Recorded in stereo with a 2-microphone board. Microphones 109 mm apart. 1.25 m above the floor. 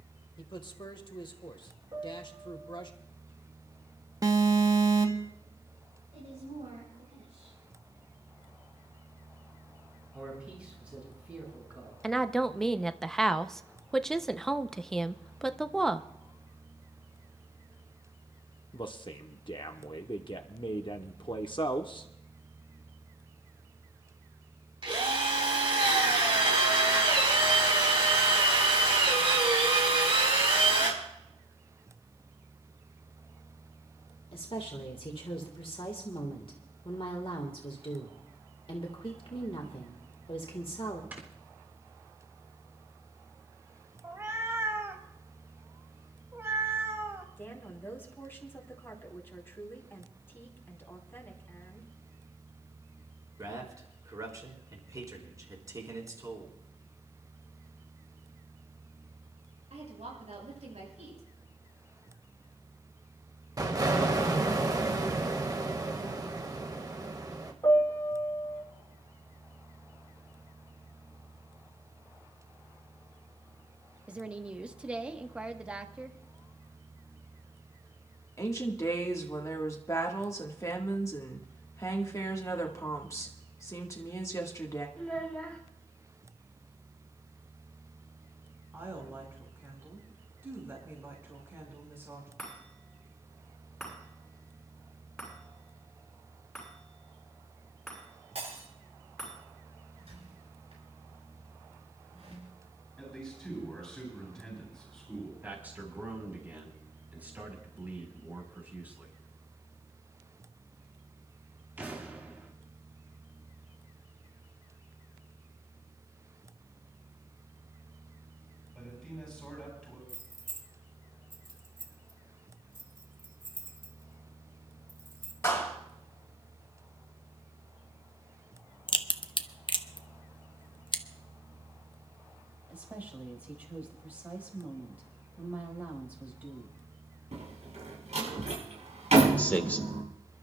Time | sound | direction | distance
0.4 | a man speaking | 45° left (ahead or behind) | 1.2 m
1.9 | a piano | 45° right (ahead or behind) | 2.0 m
4.2 | an alarm | 35° right (ahead or behind) | 0.9 m
6.1 | a woman speaking | 85° right | 5 m
10.1 | a man speaking | 10° right (ahead or behind) | 6.5 m
12.0 | a woman speaking | 5° left (ahead or behind) | 0.5 m
18.7 | a man speaking | 45° left (ahead or behind) | 0.8 m
24.8 | a drill | 50° right (ahead or behind) | 4 m
34.3 | a woman speaking | 55° left (ahead or behind) | 1.5 m
41.1 | snoring | 15° right (ahead or behind) | 2 m
44.0 | a cat meowing | 25° right (ahead or behind) | 1.1 m
47.4 | a woman speaking | 20° left (ahead or behind) | 3 m
53.4 | a man speaking | 30° right (ahead or behind) | 4 m
59.7 | a woman speaking | 80° right | 6.5 m
63.6 | an explosion | 35° right (ahead or behind) | 1.3 m
67.6 | a piano | 30° left (ahead or behind) | 3.5 m
74.1 | a woman speaking | 10° right (ahead or behind) | 1.1 m
78.4 | a woman speaking | 25° left (ahead or behind) | 1.5 m
85.0 | a child speaking | 10° left (ahead or behind) | 2.5 m
88.7 | a woman speaking | 20° right (ahead or behind) | 5 m
92.4 | a chime | centre (ahead or behind) | 7 m
98.3 | breaking glass | 70° right (ahead or behind) | 9.5 m
100.0 | a squeak | 65° right (ahead or behind) | 4.5 m
103.0 | a man speaking | centre (ahead or behind) | 9.5 m
105.4 | a man speaking | 15° right (ahead or behind) | 4 m
111.8 | an explosion | 15° right (ahead or behind) | 1.8 m
118.8 | a man speaking | centre (ahead or behind) | 10 m
120.1 | keys jangling | 45° right (ahead or behind) | 1.7 m
125.4 | a clap | 25° left (ahead or behind) | 4.5 m
128.9 | a crack | 45° left (ahead or behind) | 0.7 m
132.7 | a woman speaking | 15° right (ahead or behind) | 4.5 m
137.3 | a door slam | 80° right | 6.5 m
139.4 | a man speaking | 15° left (ahead or behind) | 1.4 m